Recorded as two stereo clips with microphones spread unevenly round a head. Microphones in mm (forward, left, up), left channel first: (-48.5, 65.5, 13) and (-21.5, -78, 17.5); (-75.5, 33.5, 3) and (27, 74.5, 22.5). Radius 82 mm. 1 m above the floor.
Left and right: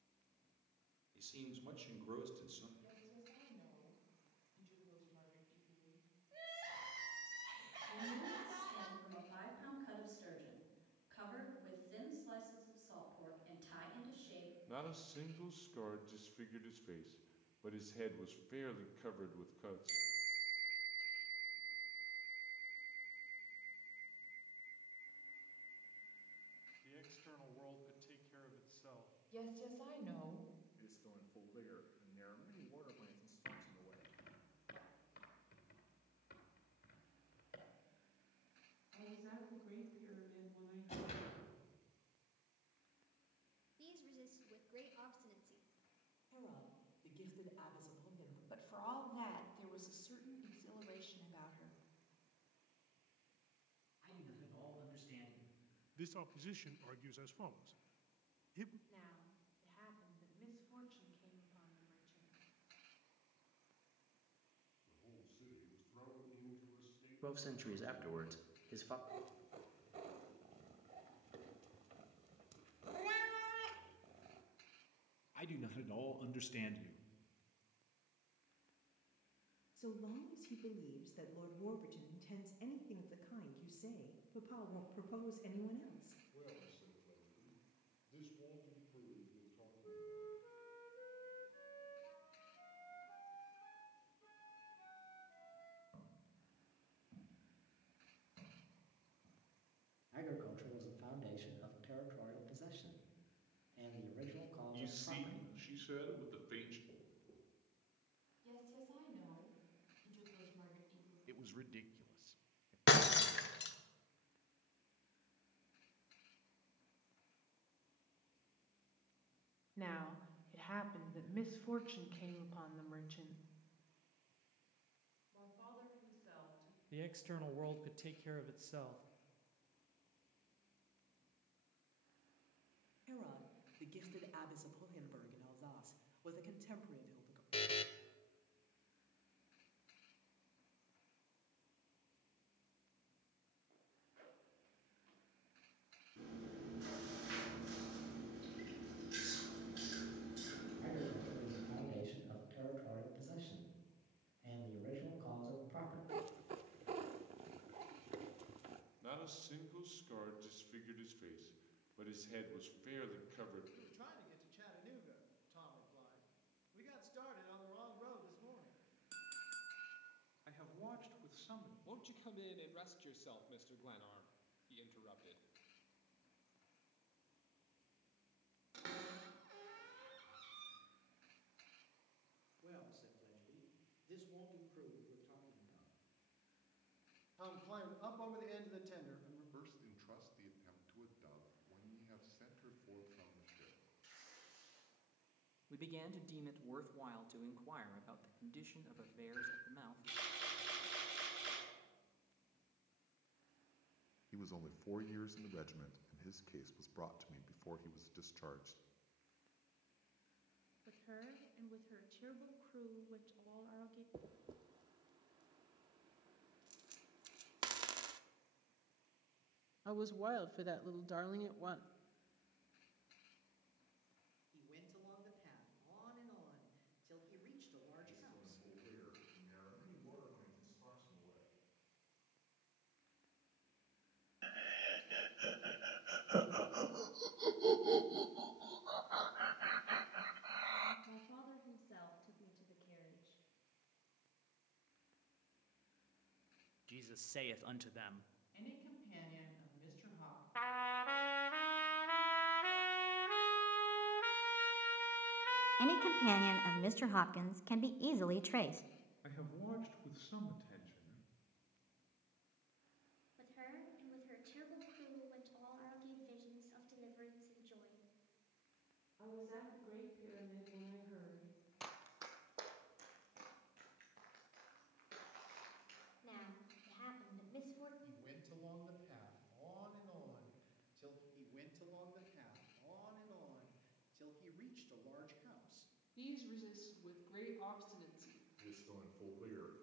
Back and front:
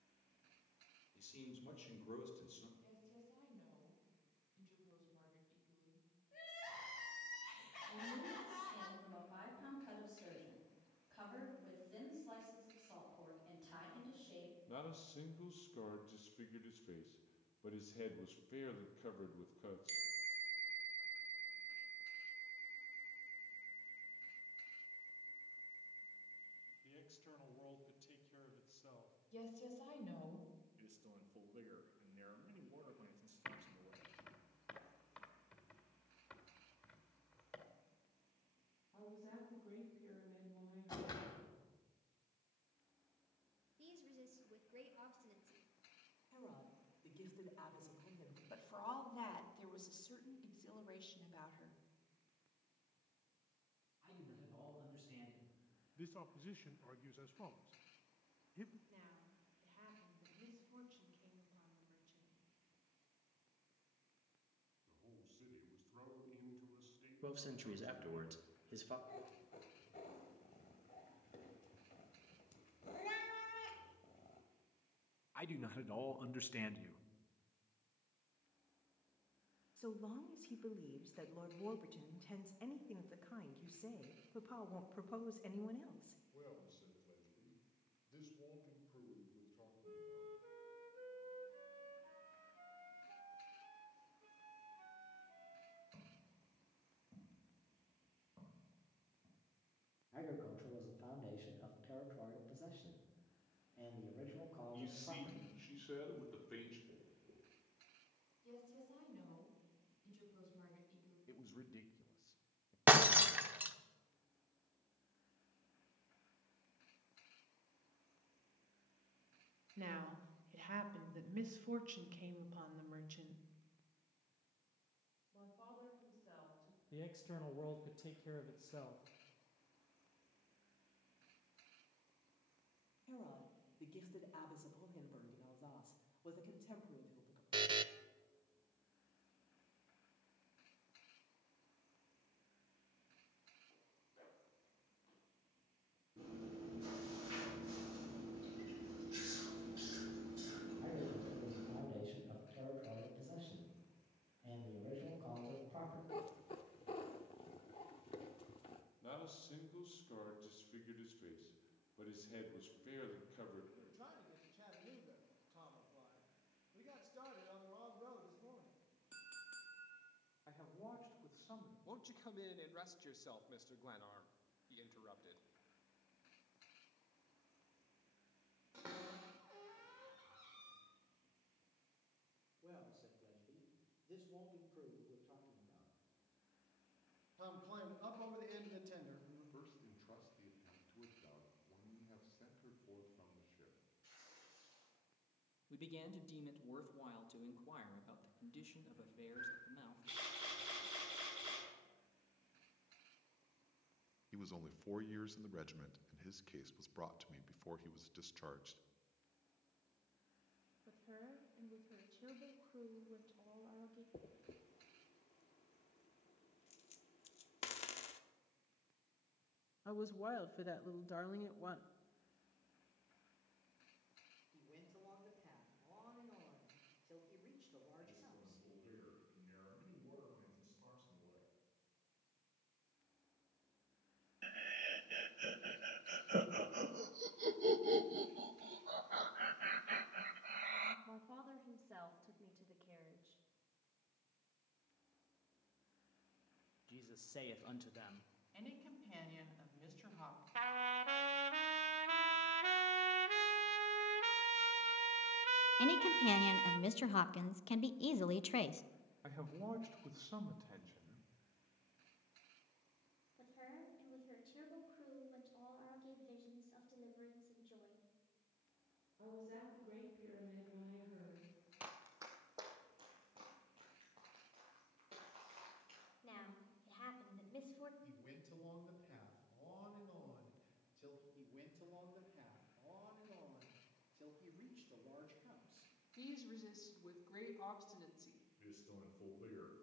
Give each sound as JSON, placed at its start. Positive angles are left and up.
{"t": 1.1, "sound": "a man speaking", "azimuth_deg": -125, "distance_m": 2.5}
{"t": 2.8, "sound": "a woman speaking", "azimuth_deg": -120, "distance_m": 6.5}
{"t": 6.3, "sound": "crying", "azimuth_deg": -140, "distance_m": 6.5}
{"t": 7.9, "sound": "a woman speaking", "azimuth_deg": -70, "distance_m": 8.0}
{"t": 14.7, "sound": "a man speaking", "azimuth_deg": -170, "distance_m": 1.0}
{"t": 19.9, "sound": "a bell", "azimuth_deg": -20, "distance_m": 1.5}
{"t": 26.8, "sound": "a man speaking", "azimuth_deg": 180, "distance_m": 2.0}
{"t": 29.3, "sound": "a woman speaking", "azimuth_deg": 180, "distance_m": 4.0}
{"t": 30.8, "sound": "a man speaking", "azimuth_deg": 30, "distance_m": 1.7}
{"t": 33.5, "sound": "typing on a keyboard", "azimuth_deg": 120, "distance_m": 2.0}
{"t": 38.9, "sound": "a woman speaking", "azimuth_deg": -85, "distance_m": 6.5}
{"t": 40.9, "sound": "a whoosh", "azimuth_deg": 145, "distance_m": 3.0}
{"t": 43.8, "sound": "a woman speaking", "azimuth_deg": -20, "distance_m": 1.5}
{"t": 46.3, "sound": "a woman speaking", "azimuth_deg": 155, "distance_m": 3.5}
{"t": 48.5, "sound": "a woman speaking", "azimuth_deg": 160, "distance_m": 2.0}
{"t": 54.0, "sound": "a man speaking", "azimuth_deg": -55, "distance_m": 8.0}
{"t": 56.0, "sound": "a man speaking", "azimuth_deg": -90, "distance_m": 0.6}
{"t": 58.9, "sound": "a woman speaking", "azimuth_deg": 15, "distance_m": 2.5}
{"t": 64.9, "sound": "a man speaking", "azimuth_deg": 40, "distance_m": 2.5}
{"t": 67.2, "sound": "a man speaking", "azimuth_deg": -5, "distance_m": 1.2}
{"t": 69.1, "sound": "a cat meowing", "azimuth_deg": -115, "distance_m": 1.3}
{"t": 75.3, "sound": "a man speaking", "azimuth_deg": 135, "distance_m": 0.9}
{"t": 79.8, "sound": "a woman speaking", "azimuth_deg": 125, "distance_m": 1.2}
{"t": 86.3, "sound": "a man speaking", "azimuth_deg": 150, "distance_m": 4.0}
{"t": 89.8, "sound": "a flute", "azimuth_deg": 35, "distance_m": 2.5}
{"t": 95.9, "sound": "footsteps", "azimuth_deg": -70, "distance_m": 8.0}
{"t": 100.1, "sound": "a man speaking", "azimuth_deg": -80, "distance_m": 3.0}
{"t": 104.7, "sound": "a man speaking", "azimuth_deg": -70, "distance_m": 2.5}
{"t": 106.9, "sound": "a dropped coin", "azimuth_deg": 0, "distance_m": 6.0}
{"t": 108.4, "sound": "a woman speaking", "azimuth_deg": -125, "distance_m": 8.0}
{"t": 111.3, "sound": "a man speaking", "azimuth_deg": -100, "distance_m": 0.8}
{"t": 112.9, "sound": "breaking glass", "azimuth_deg": 90, "distance_m": 1.0}
{"t": 119.8, "sound": "a woman speaking", "azimuth_deg": 20, "distance_m": 1.2}
{"t": 125.3, "sound": "a woman speaking", "azimuth_deg": -95, "distance_m": 5.0}
{"t": 126.9, "sound": "a man speaking", "azimuth_deg": -105, "distance_m": 0.7}
{"t": 133.1, "sound": "a woman speaking", "azimuth_deg": -100, "distance_m": 1.8}
{"t": 137.5, "sound": "a buzzer", "azimuth_deg": 65, "distance_m": 0.6}
{"t": 143.7, "sound": "a zipper", "azimuth_deg": -105, "distance_m": 2.5}
{"t": 146.2, "sound": "chewing", "azimuth_deg": -50, "distance_m": 8.5}
{"t": 150.8, "sound": "a man speaking", "azimuth_deg": -40, "distance_m": 5.5}
{"t": 156.1, "sound": "a cat meowing", "azimuth_deg": -105, "distance_m": 0.7}
{"t": 159.0, "sound": "a man speaking", "azimuth_deg": -115, "distance_m": 1.8}
{"t": 163.7, "sound": "a man speaking", "azimuth_deg": -45, "distance_m": 1.8}
{"t": 169.1, "sound": "a clink", "azimuth_deg": -60, "distance_m": 1.5}
{"t": 170.5, "sound": "a man speaking", "azimuth_deg": -85, "distance_m": 2.0}
{"t": 171.8, "sound": "a man speaking", "azimuth_deg": 150, "distance_m": 1.2}
{"t": 178.7, "sound": "a cupboard door", "azimuth_deg": -55, "distance_m": 2.5}
{"t": 182.6, "sound": "a man speaking", "azimuth_deg": -60, "distance_m": 3.0}
{"t": 187.4, "sound": "a man speaking", "azimuth_deg": 10, "distance_m": 1.7}
{"t": 189.5, "sound": "a man speaking", "azimuth_deg": -105, "distance_m": 2.0}
{"t": 194.0, "sound": "tearing paper", "azimuth_deg": -55, "distance_m": 9.0}
{"t": 195.7, "sound": "a man speaking", "azimuth_deg": -155, "distance_m": 1.4}
{"t": 199.4, "sound": "a camera shutter", "azimuth_deg": -55, "distance_m": 9.5}
{"t": 204.3, "sound": "a man speaking", "azimuth_deg": 130, "distance_m": 0.8}
{"t": 210.9, "sound": "a woman speaking", "azimuth_deg": -45, "distance_m": 1.3}
{"t": 214.1, "sound": "a dropped coin", "azimuth_deg": -125, "distance_m": 0.6}
{"t": 219.8, "sound": "a woman speaking", "azimuth_deg": -130, "distance_m": 0.6}
{"t": 224.5, "sound": "a man speaking", "azimuth_deg": -65, "distance_m": 2.5}
{"t": 228.0, "sound": "a man speaking", "azimuth_deg": -10, "distance_m": 6.5}
{"t": 234.4, "sound": "laughter", "azimuth_deg": -10, "distance_m": 0.6}
{"t": 241.1, "sound": "a woman speaking", "azimuth_deg": 95, "distance_m": 1.5}
{"t": 246.9, "sound": "a man speaking", "azimuth_deg": -105, "distance_m": 0.6}
{"t": 248.5, "sound": "a woman speaking", "azimuth_deg": 115, "distance_m": 2.5}
{"t": 250.6, "sound": "a trumpet", "azimuth_deg": 25, "distance_m": 0.8}
{"t": 255.8, "sound": "a woman speaking", "azimuth_deg": 175, "distance_m": 0.6}
{"t": 259.2, "sound": "a man speaking", "azimuth_deg": 80, "distance_m": 1.1}
{"t": 263.4, "sound": "a woman speaking", "azimuth_deg": -100, "distance_m": 3.0}
{"t": 269.2, "sound": "a woman speaking", "azimuth_deg": -5, "distance_m": 4.0}
{"t": 271.8, "sound": "running footsteps", "azimuth_deg": 10, "distance_m": 1.0}
{"t": 276.2, "sound": "a woman speaking", "azimuth_deg": 160, "distance_m": 3.5}
{"t": 278.0, "sound": "a man speaking", "azimuth_deg": -135, "distance_m": 4.0}
{"t": 281.4, "sound": "a man speaking", "azimuth_deg": -35, "distance_m": 1.9}
{"t": 286.2, "sound": "a woman speaking", "azimuth_deg": 155, "distance_m": 1.9}
{"t": 288.6, "sound": "a man speaking", "azimuth_deg": -150, "distance_m": 3.0}